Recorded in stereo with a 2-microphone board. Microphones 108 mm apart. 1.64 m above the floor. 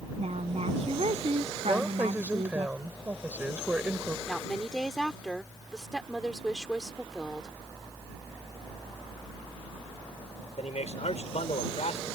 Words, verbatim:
Now Master wishes. There are places in town, offices, where in quote... Not many days after, the stepmother's wish was fulfilled. Then he makes an arched bundle of grass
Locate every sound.
0.2 s a woman speaking: 70° right (ahead or behind)
1.7 s a woman speaking: 15° right (ahead or behind)
4.3 s a woman speaking: 5° left (ahead or behind)
10.6 s a man speaking: 80° left